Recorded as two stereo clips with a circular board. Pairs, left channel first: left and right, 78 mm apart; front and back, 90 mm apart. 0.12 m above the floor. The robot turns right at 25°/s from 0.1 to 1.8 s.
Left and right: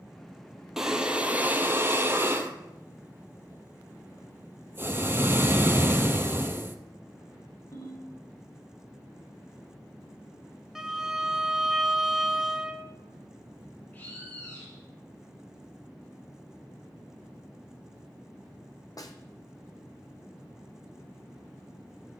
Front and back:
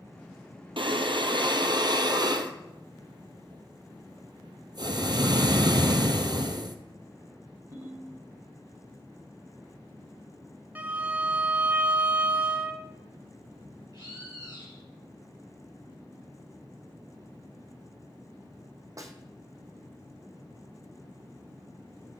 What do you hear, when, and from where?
0.8 s breathing: 175° right, 0.7 m; by 6.8 s 145° right, 0.7 m
7.7 s a ringtone: 135° left, 5.5 m
10.8 s a violin: 160° right, 0.8 m
13.9 s a bird: 150° left, 3 m
19.0 s a snare drum: 130° left, 0.9 m